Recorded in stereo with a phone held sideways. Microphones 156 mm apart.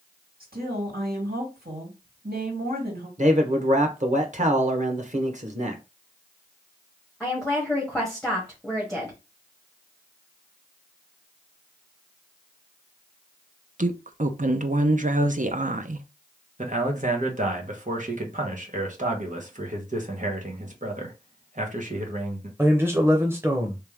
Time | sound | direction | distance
0.4 | a woman speaking | 75° right (ahead or behind) | 2.5 m
3.2 | a man speaking | 50° right (ahead or behind) | 1.1 m
7.2 | a woman speaking | 5° left (ahead or behind) | 1.3 m
13.8 | a woman speaking | 55° right (ahead or behind) | 0.5 m
16.6 | a man speaking | 55° right (ahead or behind) | 1.1 m
22.6 | a man speaking | 15° right (ahead or behind) | 0.6 m